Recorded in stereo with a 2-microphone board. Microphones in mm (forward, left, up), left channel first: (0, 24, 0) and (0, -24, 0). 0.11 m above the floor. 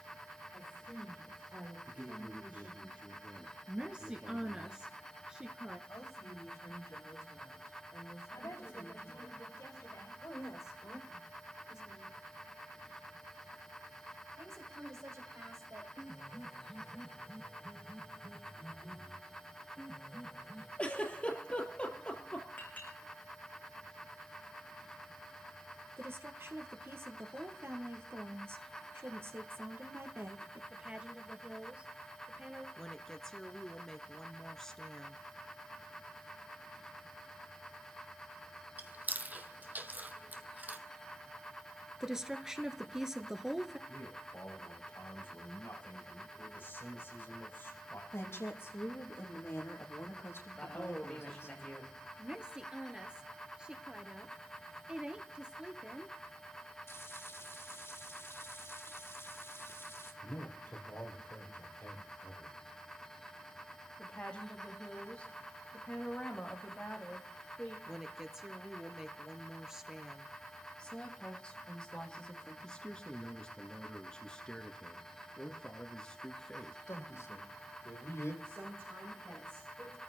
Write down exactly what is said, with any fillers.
Mercy on us, she cried. Elsie is in Jerusalem and was I bet it's yesterday. Oh yes. Huh? Yes, ma'am. Things have come to such a pass that the destruction of the peace of the whole family of Thorns shouldn't sleep sound in my bed. With the pageant of the hills, the panel. When it gets here, we will make one more stand. The destruction of the peace of the whole family. We have fallen on times where nothing can equal the cynicism of strife. That chance ruled in the manner of one accustomed to oh, Beamish nephew. Mercy on us, she cried out. It ain't to sleep in. You took all the things that came of it. The pageant of the hills, the panorama of the battle. We... When it gets here, we will make one more stand. Slab pulse and slices of food. He scarcely noticed the loiterers who stared at him, or thought of his streaked face. Don't be silly. If we live some time hence, it's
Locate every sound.
0.5 s a woman speaking: 50° right (ahead or behind), 7.5 m; by 2.9 s 30° right (ahead or behind), 6 m
1.9 s a man speaking: 35° right (ahead or behind), 2 m
3.7 s a woman speaking: 20° right (ahead or behind), 1.4 m
5.9 s a woman speaking: 65° left (ahead or behind), 7 m
8.3 s a woman speaking: 65° left (ahead or behind), 7 m
10.2 s a woman speaking: 70° left (ahead or behind), 6.5 m
14.4 s a woman speaking: 75° right (ahead or behind), 6 m
15.9 s a piano: 5° left (ahead or behind), 2.5 m
20.8 s a giggle: 25° left (ahead or behind), 2.5 m
22.6 s a clink: 35° left (ahead or behind), 4.5 m
26.0 s a woman speaking: 55° right (ahead or behind), 2.0 m
30.7 s a woman speaking: 25° right (ahead or behind), 1.9 m
32.8 s a woman speaking: 10° left (ahead or behind), 1.1 m
38.8 s chewing: 35° right (ahead or behind), 1.1 m
42.0 s a woman speaking: 10° right (ahead or behind), 1.5 m
43.9 s a man speaking: 45° left (ahead or behind), 7 m
48.1 s a woman speaking: 60° left (ahead or behind), 3.5 m
50.5 s a man speaking: 15° left (ahead or behind), 7 m
52.2 s a woman speaking: 20° right (ahead or behind), 1.6 m
56.9 s frying: 60° left (ahead or behind), 3 m
60.2 s a man speaking: 50° left (ahead or behind), 3.5 m
64.0 s a woman speaking: 25° left (ahead or behind), 3.5 m
67.9 s a woman speaking: 10° right (ahead or behind), 1.5 m
70.8 s a woman speaking: 20° left (ahead or behind), 3.5 m
72.6 s a man speaking: 15° left (ahead or behind), 1.6 m
76.9 s a man speaking: 70° left (ahead or behind), 3.5 m
78.4 s a woman speaking: 45° right (ahead or behind), 7 m